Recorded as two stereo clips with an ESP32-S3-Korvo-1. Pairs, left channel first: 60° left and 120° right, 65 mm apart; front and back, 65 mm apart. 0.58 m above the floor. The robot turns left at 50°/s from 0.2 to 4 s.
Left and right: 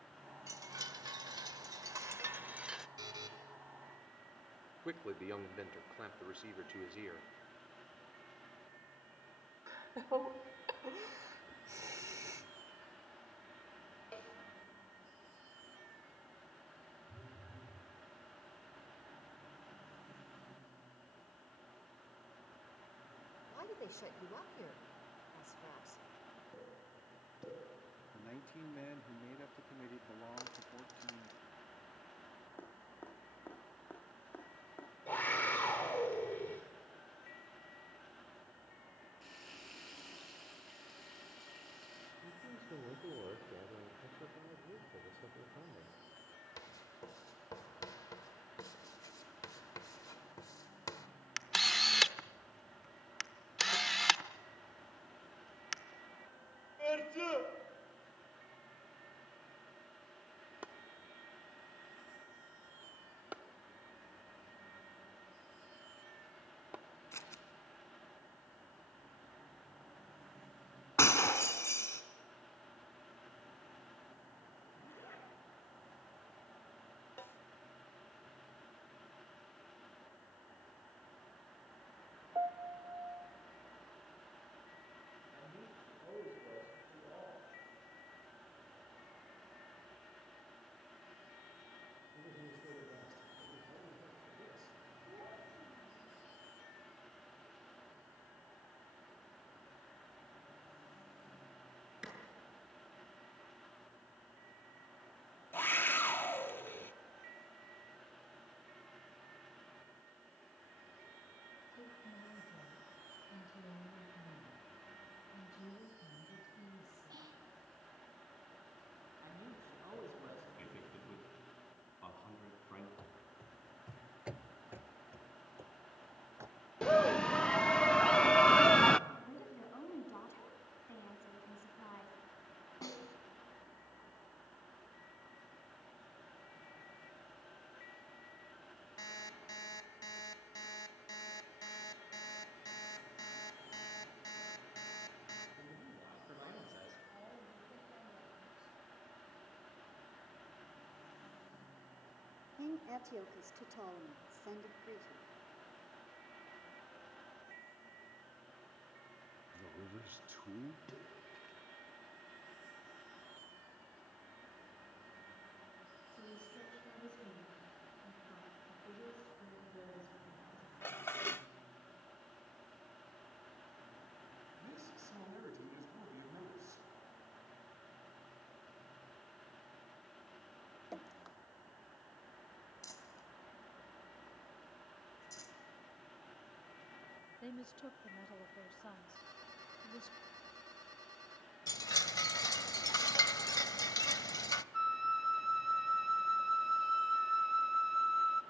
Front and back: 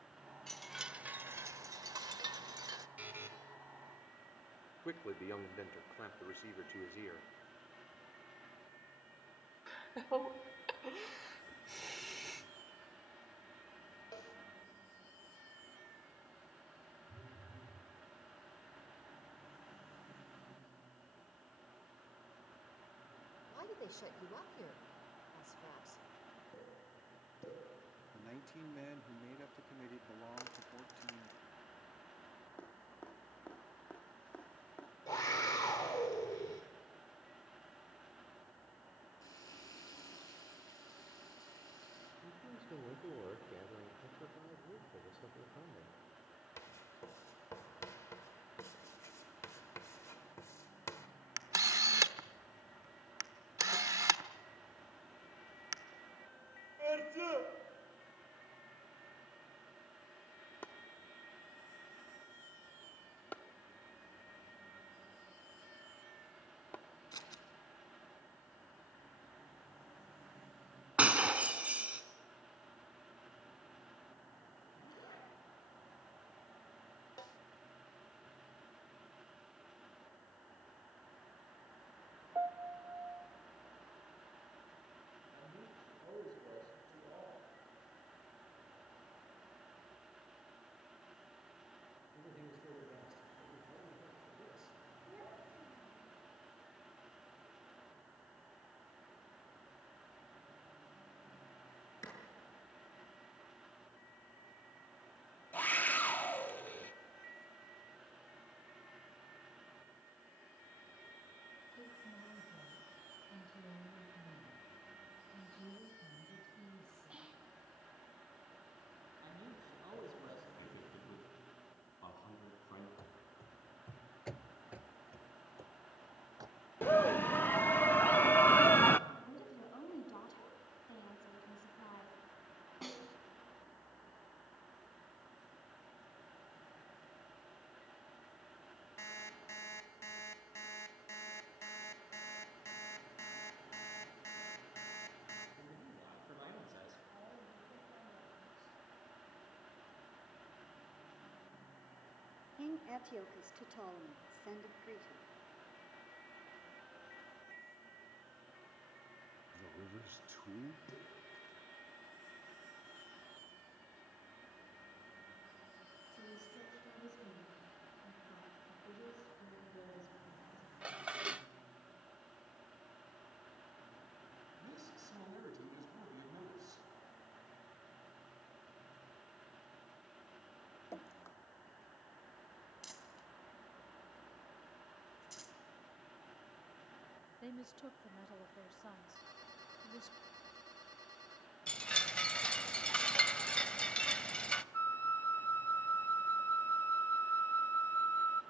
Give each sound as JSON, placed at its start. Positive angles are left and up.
{"t": 0.5, "sound": "a chime", "azimuth_deg": -85, "distance_m": 0.7}
{"t": 3.0, "sound": "a buzzer", "azimuth_deg": -110, "distance_m": 3.0}
{"t": 4.8, "sound": "a man speaking", "azimuth_deg": -50, "distance_m": 1.2}
{"t": 9.7, "sound": "laughter", "azimuth_deg": -90, "distance_m": 1.7}
{"t": 14.1, "sound": "a snare drum", "azimuth_deg": -10, "distance_m": 3.0}
{"t": 17.1, "sound": "a phone buzzing", "azimuth_deg": 145, "distance_m": 7.5}
{"t": 23.5, "sound": "a woman speaking", "azimuth_deg": 20, "distance_m": 1.8}
{"t": 26.5, "sound": "a pop", "azimuth_deg": -40, "distance_m": 5.0}
{"t": 28.1, "sound": "a man speaking", "azimuth_deg": 85, "distance_m": 0.9}
{"t": 30.3, "sound": "a crack", "azimuth_deg": 45, "distance_m": 1.3}
{"t": 32.6, "sound": "dripping", "azimuth_deg": 45, "distance_m": 1.0}
{"t": 35.1, "sound": "a scream", "azimuth_deg": 5, "distance_m": 1.7}
{"t": 39.2, "sound": "frying", "azimuth_deg": -30, "distance_m": 8.0}
{"t": 42.2, "sound": "a man speaking", "azimuth_deg": -105, "distance_m": 1.7}
{"t": 46.6, "sound": "writing", "azimuth_deg": 40, "distance_m": 1.4}
{"t": 51.4, "sound": "a camera shutter", "azimuth_deg": 145, "distance_m": 0.9}
{"t": 56.8, "sound": "a scream", "azimuth_deg": 135, "distance_m": 1.7}
{"t": 60.6, "sound": "chopping", "azimuth_deg": -60, "distance_m": 1.0}
{"t": 67.1, "sound": "scissors", "azimuth_deg": 15, "distance_m": 2.0}
{"t": 71.0, "sound": "breaking glass", "azimuth_deg": 110, "distance_m": 2.0}
{"t": 74.8, "sound": "a zipper", "azimuth_deg": 5, "distance_m": 5.5}
{"t": 77.2, "sound": "a snare drum", "azimuth_deg": 5, "distance_m": 0.9}
{"t": 82.3, "sound": "a piano", "azimuth_deg": -135, "distance_m": 1.2}
{"t": 85.3, "sound": "a man speaking", "azimuth_deg": 175, "distance_m": 10.0}
{"t": 92.1, "sound": "a man speaking", "azimuth_deg": -100, "distance_m": 9.5}
{"t": 95.1, "sound": "a child speaking", "azimuth_deg": -115, "distance_m": 8.5}
{"t": 102.0, "sound": "a clap", "azimuth_deg": -40, "distance_m": 7.5}
{"t": 105.5, "sound": "a scream", "azimuth_deg": 40, "distance_m": 0.8}
{"t": 111.7, "sound": "a woman speaking", "azimuth_deg": 75, "distance_m": 2.5}
{"t": 117.1, "sound": "whispering", "azimuth_deg": -105, "distance_m": 5.5}
{"t": 119.2, "sound": "a man speaking", "azimuth_deg": -165, "distance_m": 4.5}
{"t": 120.6, "sound": "a man speaking", "azimuth_deg": -15, "distance_m": 5.5}
{"t": 123.0, "sound": "running footsteps", "azimuth_deg": -10, "distance_m": 1.0}
{"t": 126.8, "sound": "a scream", "azimuth_deg": 0, "distance_m": 0.7}
{"t": 129.1, "sound": "a woman speaking", "azimuth_deg": 10, "distance_m": 5.0}
{"t": 132.8, "sound": "a snare drum", "azimuth_deg": 90, "distance_m": 3.0}
{"t": 139.0, "sound": "an alarm clock", "azimuth_deg": 45, "distance_m": 2.0}
{"t": 145.6, "sound": "a man speaking", "azimuth_deg": -155, "distance_m": 7.0}
{"t": 147.1, "sound": "a woman speaking", "azimuth_deg": 160, "distance_m": 3.5}
{"t": 152.6, "sound": "a woman speaking", "azimuth_deg": -115, "distance_m": 1.6}
{"t": 159.5, "sound": "a man speaking", "azimuth_deg": -160, "distance_m": 0.8}
{"t": 160.9, "sound": "a splash", "azimuth_deg": -35, "distance_m": 4.0}
{"t": 166.1, "sound": "a woman speaking", "azimuth_deg": -15, "distance_m": 8.0}
{"t": 170.8, "sound": "dishes clattering", "azimuth_deg": 110, "distance_m": 0.6}
{"t": 174.6, "sound": "a man speaking", "azimuth_deg": -160, "distance_m": 4.5}
{"t": 180.9, "sound": "dripping", "azimuth_deg": -30, "distance_m": 0.5}
{"t": 182.8, "sound": "crumpling", "azimuth_deg": 95, "distance_m": 2.5}
{"t": 187.4, "sound": "a woman speaking", "azimuth_deg": 115, "distance_m": 0.7}
{"t": 189.2, "sound": "a ringtone", "azimuth_deg": -150, "distance_m": 3.0}
{"t": 191.7, "sound": "a chime", "azimuth_deg": 70, "distance_m": 0.5}
{"t": 194.7, "sound": "a flute", "azimuth_deg": -30, "distance_m": 0.7}